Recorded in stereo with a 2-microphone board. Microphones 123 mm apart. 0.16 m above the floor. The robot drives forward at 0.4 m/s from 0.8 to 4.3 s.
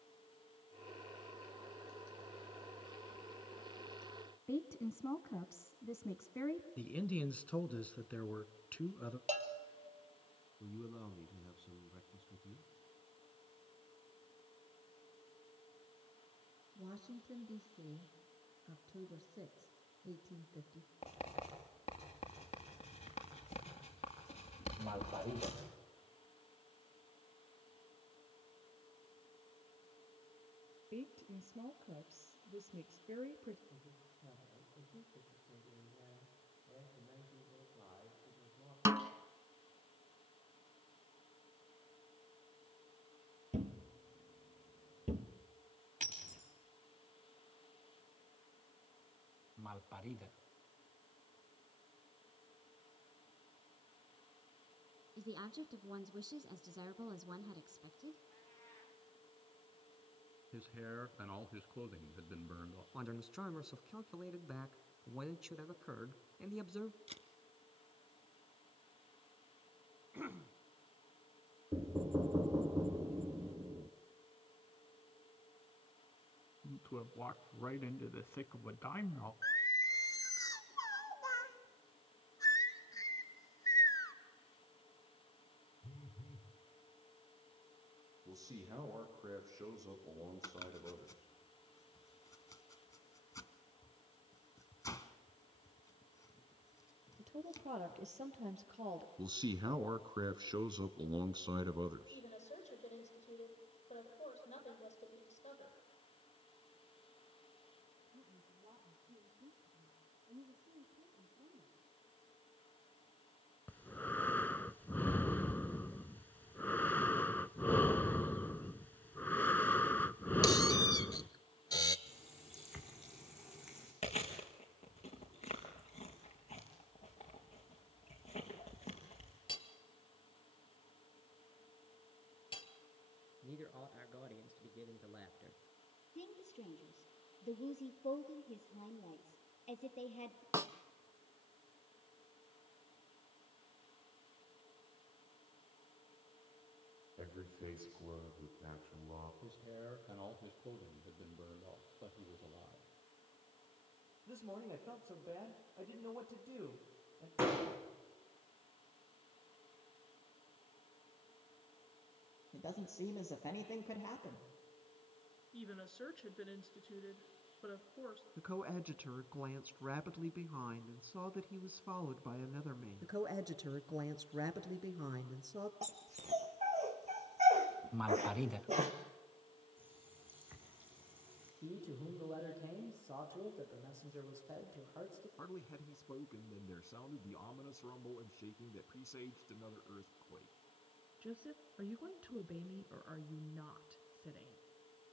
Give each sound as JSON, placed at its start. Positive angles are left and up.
{"t": 4.5, "sound": "a woman speaking", "side_deg": 20, "distance_m": 1.2}
{"t": 6.8, "sound": "a man speaking", "side_deg": 10, "distance_m": 1.4}
{"t": 9.3, "sound": "a bell", "side_deg": -70, "distance_m": 2.5}
{"t": 10.6, "sound": "a man speaking", "side_deg": 0, "distance_m": 1.5}
{"t": 16.8, "sound": "a woman speaking", "side_deg": -30, "distance_m": 2.5}
{"t": 21.0, "sound": "writing", "side_deg": 55, "distance_m": 8.0}
{"t": 24.8, "sound": "a man speaking", "side_deg": -40, "distance_m": 7.0}
{"t": 30.9, "sound": "a woman speaking", "side_deg": -65, "distance_m": 2.5}
{"t": 33.7, "sound": "a man speaking", "side_deg": -10, "distance_m": 7.0}
{"t": 38.9, "sound": "a snare drum", "side_deg": -25, "distance_m": 1.4}
{"t": 43.5, "sound": "a thud", "side_deg": -70, "distance_m": 1.9}
{"t": 46.0, "sound": "breaking glass", "side_deg": -80, "distance_m": 5.0}
{"t": 49.6, "sound": "a man speaking", "side_deg": -5, "distance_m": 1.1}
{"t": 55.2, "sound": "a woman speaking", "side_deg": -35, "distance_m": 1.5}
{"t": 58.3, "sound": "a cat meowing", "side_deg": 20, "distance_m": 10.0}
{"t": 60.5, "sound": "a man speaking", "side_deg": -15, "distance_m": 1.3}
{"t": 62.9, "sound": "a man speaking", "side_deg": -5, "distance_m": 1.3}
{"t": 67.1, "sound": "a camera shutter", "side_deg": -60, "distance_m": 1.3}
{"t": 70.1, "sound": "a cough", "side_deg": -15, "distance_m": 1.0}
{"t": 71.7, "sound": "knocking", "side_deg": -25, "distance_m": 1.4}
{"t": 76.6, "sound": "a man speaking", "side_deg": 20, "distance_m": 1.0}
{"t": 79.4, "sound": "singing", "side_deg": 30, "distance_m": 1.8}
{"t": 85.8, "sound": "a phone buzzing", "side_deg": 70, "distance_m": 3.0}
{"t": 88.2, "sound": "a man speaking", "side_deg": -30, "distance_m": 7.0}
{"t": 90.4, "sound": "chopping", "side_deg": 25, "distance_m": 1.6}
{"t": 97.2, "sound": "a woman speaking", "side_deg": -70, "distance_m": 4.0}
{"t": 99.2, "sound": "a man speaking", "side_deg": -40, "distance_m": 1.5}
{"t": 102.1, "sound": "a woman speaking", "side_deg": 65, "distance_m": 7.5}
{"t": 108.0, "sound": "a woman speaking", "side_deg": -80, "distance_m": 6.0}
{"t": 113.7, "sound": "breathing", "side_deg": 15, "distance_m": 0.6}
{"t": 120.4, "sound": "a squeak", "side_deg": 35, "distance_m": 1.1}
{"t": 122.1, "sound": "a running tap", "side_deg": -5, "distance_m": 7.5}
{"t": 124.0, "sound": "chewing", "side_deg": 60, "distance_m": 5.5}
{"t": 129.5, "sound": "hammering", "side_deg": 45, "distance_m": 2.0}
{"t": 133.4, "sound": "a man speaking", "side_deg": -10, "distance_m": 2.5}
{"t": 136.2, "sound": "a woman speaking", "side_deg": 65, "distance_m": 3.5}
{"t": 140.5, "sound": "a snare drum", "side_deg": -20, "distance_m": 1.1}
{"t": 147.2, "sound": "a man speaking", "side_deg": -45, "distance_m": 9.5}
{"t": 149.4, "sound": "a man speaking", "side_deg": -35, "distance_m": 4.5}
{"t": 154.3, "sound": "a man speaking", "side_deg": -20, "distance_m": 6.5}
{"t": 157.4, "sound": "a door slam", "side_deg": -20, "distance_m": 8.0}
{"t": 162.5, "sound": "a man speaking", "side_deg": 25, "distance_m": 3.5}
{"t": 165.5, "sound": "a woman speaking", "side_deg": 5, "distance_m": 2.5}
{"t": 168.4, "sound": "a woman speaking", "side_deg": -15, "distance_m": 1.4}
{"t": 173.0, "sound": "a woman speaking", "side_deg": -30, "distance_m": 2.5}
{"t": 175.8, "sound": "a dog barking", "side_deg": -65, "distance_m": 2.5}
{"t": 177.9, "sound": "a man speaking", "side_deg": -5, "distance_m": 1.3}
{"t": 179.8, "sound": "a running tap", "side_deg": -15, "distance_m": 7.5}
{"t": 181.6, "sound": "a man speaking", "side_deg": -20, "distance_m": 7.5}
{"t": 185.4, "sound": "a man speaking", "side_deg": 25, "distance_m": 1.4}
{"t": 191.2, "sound": "a woman speaking", "side_deg": -10, "distance_m": 2.0}